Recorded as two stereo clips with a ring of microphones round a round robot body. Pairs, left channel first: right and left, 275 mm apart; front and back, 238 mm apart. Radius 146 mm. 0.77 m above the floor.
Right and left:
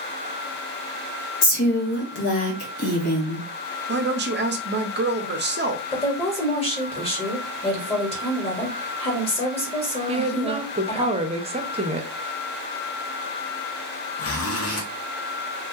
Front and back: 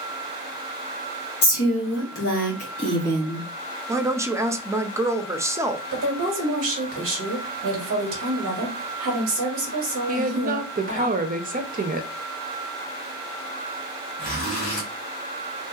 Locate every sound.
1.4 s a woman speaking: 30° right, 1.8 m; by 3.5 s 95° right, 1.1 m
3.9 s a woman speaking: 110° left, 0.6 m
5.9 s a woman speaking: 155° right, 1.2 m
10.1 s a woman speaking: 150° left, 0.6 m
14.2 s a zipper: 55° right, 1.2 m